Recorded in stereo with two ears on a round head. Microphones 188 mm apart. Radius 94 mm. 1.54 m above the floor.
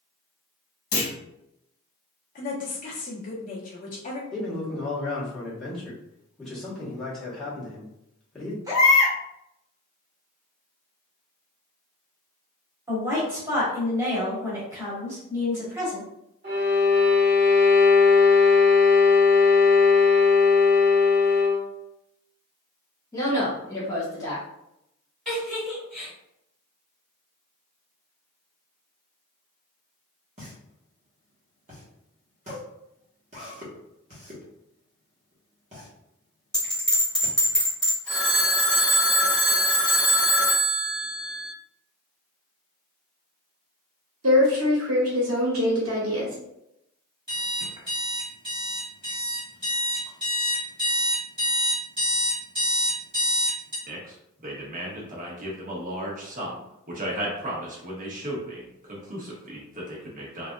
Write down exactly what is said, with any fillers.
And that disgusting good nature which every He'd been looking all around for an adventure, which is something he'd like to have happen to him. But he... A white spot in the nail, when it comes, means a present. No, no, interposed the duck. Served to recruit his own jaded ideas. Next, they demanded that I give them a large sum, which I had promised when they showed me, conclusively, that they could make diamonds.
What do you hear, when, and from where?
0.9 s a clunk: 55° left (ahead or behind), 1.5 m
2.4 s a woman speaking: 40° left (ahead or behind), 1.2 m
4.3 s a man speaking: 5° left (ahead or behind), 1.3 m
8.7 s a baby crying: 15° right (ahead or behind), 1.0 m
12.9 s a woman speaking: 15° right (ahead or behind), 1.3 m
16.4 s a violin: 50° right (ahead or behind), 1.7 m
23.1 s a woman speaking: 15° left (ahead or behind), 0.8 m
25.2 s a giggle: centre (ahead or behind), 1.8 m
30.4 s a pop: 35° right (ahead or behind), 1.2 m
36.5 s a bell: 5° left (ahead or behind), 1.6 m
38.1 s a phone ringing: 5° left (ahead or behind), 1.5 m
44.2 s a woman speaking: 75° right (ahead or behind), 1.3 m
47.3 s an alarm clock: 20° right (ahead or behind), 1.5 m
53.9 s a man speaking: 40° right (ahead or behind), 1.0 m